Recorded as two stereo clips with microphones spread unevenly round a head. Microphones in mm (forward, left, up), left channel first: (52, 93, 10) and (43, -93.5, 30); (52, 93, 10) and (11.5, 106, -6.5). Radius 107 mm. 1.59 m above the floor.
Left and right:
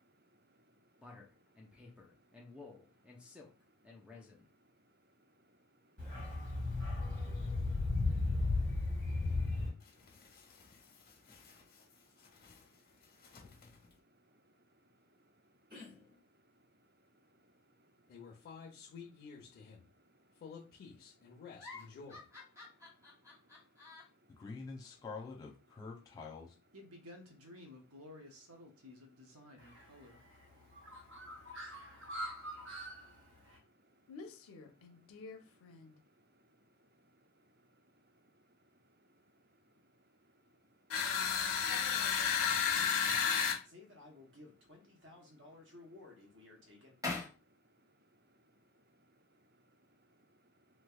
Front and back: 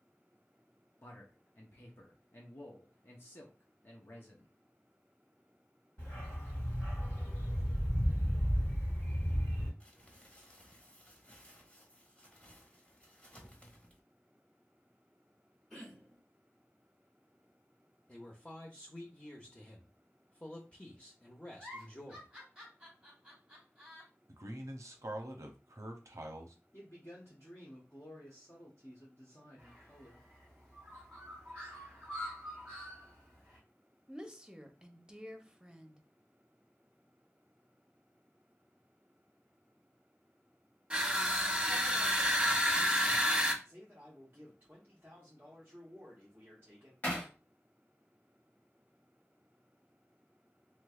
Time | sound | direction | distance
1.0 | a man speaking | 10° right | 0.6 m
6.0 | a dog barking | 65° right | 2.5 m
9.8 | crumpling | 45° left | 1.4 m
15.7 | throat clearing | 85° right | 1.5 m
18.1 | a man speaking | 55° left | 0.9 m
21.6 | a giggle | 85° right | 1.1 m
24.3 | a man speaking | 165° left | 0.6 m
26.7 | a man speaking | 95° right | 0.6 m
29.6 | a bird | 110° right | 0.6 m
34.1 | a woman speaking | 85° left | 0.9 m
40.9 | crushing | 90° left | 1.1 m
43.6 | a man speaking | 115° right | 0.9 m
47.0 | hammering | 25° right | 1.3 m